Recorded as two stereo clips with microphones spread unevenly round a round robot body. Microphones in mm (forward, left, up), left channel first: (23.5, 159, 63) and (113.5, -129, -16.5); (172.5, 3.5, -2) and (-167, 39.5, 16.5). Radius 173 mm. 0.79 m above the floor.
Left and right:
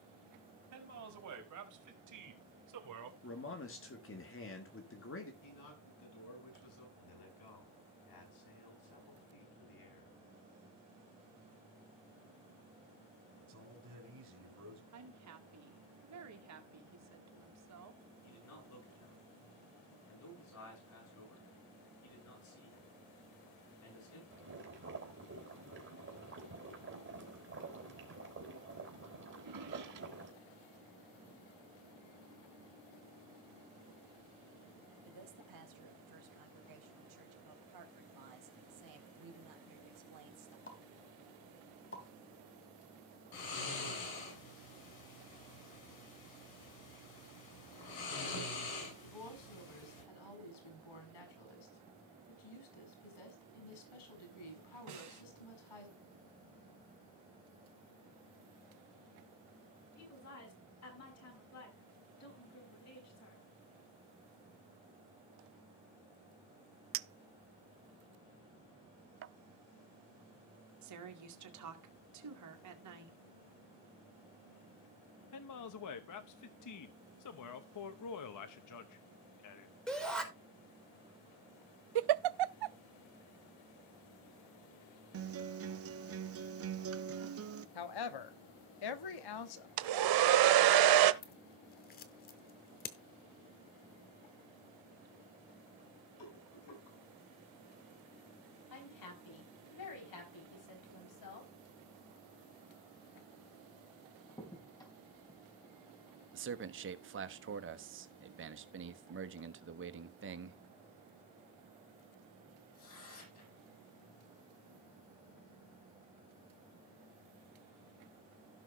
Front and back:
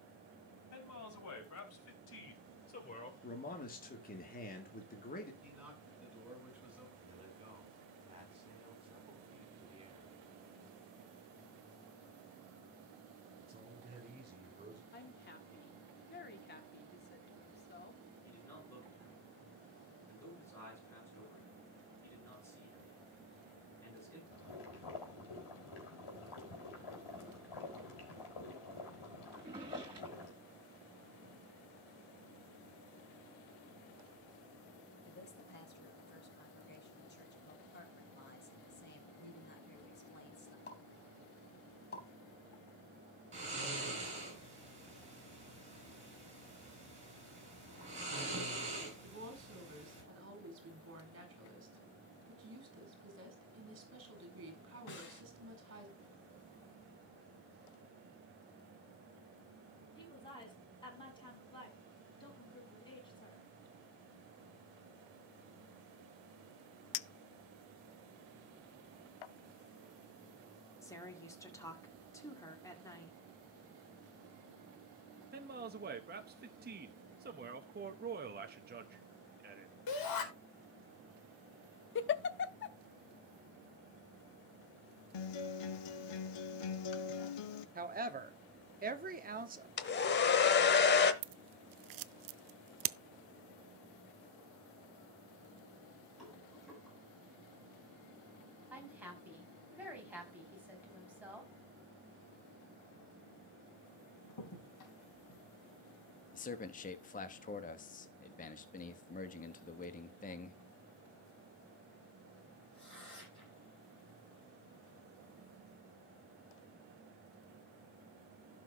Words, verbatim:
Ten miles away, perhaps fifteen, somewhere. Romanus took in hand with the greatest... He knocked at the door, which was open, and let go. Hat sailed several feet into the air. It's all dead easy, Rose. I'm happy, very happy, he said to himself. He did not look at him, and though his eyes passed over him, he did not see him. And as if... naturalist, which Eustace possessed in a special degree the power of systematizing. People's eyes at my time of life don't improve with age, sir. Sarah used to talk to her at night. Ten miles away, perhaps fifteen, somewhere off Port Royal, I should judge. However, every ounce of I'm happy, very happy, he said to himself. The serpent shape flashed toward us. It vanished beneath, merging into the waiting thing.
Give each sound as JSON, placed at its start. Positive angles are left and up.
{"t": 0.7, "sound": "a man speaking", "azimuth_deg": -45, "distance_m": 5.0}
{"t": 3.2, "sound": "a man speaking", "azimuth_deg": 55, "distance_m": 2.0}
{"t": 5.4, "sound": "a man speaking", "azimuth_deg": 85, "distance_m": 7.5}
{"t": 7.0, "sound": "a man speaking", "azimuth_deg": 100, "distance_m": 6.5}
{"t": 13.4, "sound": "a man speaking", "azimuth_deg": -115, "distance_m": 4.0}
{"t": 14.9, "sound": "a woman speaking", "azimuth_deg": -65, "distance_m": 2.5}
{"t": 18.2, "sound": "a man speaking", "azimuth_deg": 75, "distance_m": 9.5}
{"t": 24.3, "sound": "boiling", "azimuth_deg": -25, "distance_m": 4.5}
{"t": 29.3, "sound": "a drawer", "azimuth_deg": -110, "distance_m": 4.5}
{"t": 35.0, "sound": "a woman speaking", "azimuth_deg": -70, "distance_m": 4.0}
{"t": 40.7, "sound": "a pop", "azimuth_deg": 55, "distance_m": 3.5}
{"t": 43.3, "sound": "snoring", "azimuth_deg": 100, "distance_m": 8.0}
{"t": 49.0, "sound": "a woman speaking", "azimuth_deg": 120, "distance_m": 4.5}
{"t": 54.9, "sound": "a snare drum", "azimuth_deg": -45, "distance_m": 4.5}
{"t": 60.0, "sound": "a woman speaking", "azimuth_deg": 70, "distance_m": 6.5}
{"t": 66.9, "sound": "a clink", "azimuth_deg": -30, "distance_m": 0.5}
{"t": 70.8, "sound": "a woman speaking", "azimuth_deg": -85, "distance_m": 2.0}
{"t": 75.3, "sound": "a man speaking", "azimuth_deg": 120, "distance_m": 0.9}
{"t": 79.9, "sound": "a shout", "azimuth_deg": 15, "distance_m": 4.0}
{"t": 82.0, "sound": "a giggle", "azimuth_deg": -65, "distance_m": 0.5}
{"t": 85.1, "sound": "a guitar", "azimuth_deg": -30, "distance_m": 1.0}
{"t": 87.8, "sound": "a woman speaking", "azimuth_deg": 105, "distance_m": 1.3}
{"t": 89.8, "sound": "a hair dryer", "azimuth_deg": -65, "distance_m": 0.9}
{"t": 91.2, "sound": "scissors", "azimuth_deg": 160, "distance_m": 0.6}
{"t": 96.2, "sound": "a rattle", "azimuth_deg": 85, "distance_m": 7.5}
{"t": 98.7, "sound": "a woman speaking", "azimuth_deg": 90, "distance_m": 5.0}
{"t": 104.2, "sound": "a crack", "azimuth_deg": 30, "distance_m": 3.5}
{"t": 106.3, "sound": "a man speaking", "azimuth_deg": -65, "distance_m": 1.0}
{"t": 112.7, "sound": "tearing paper", "azimuth_deg": 70, "distance_m": 8.5}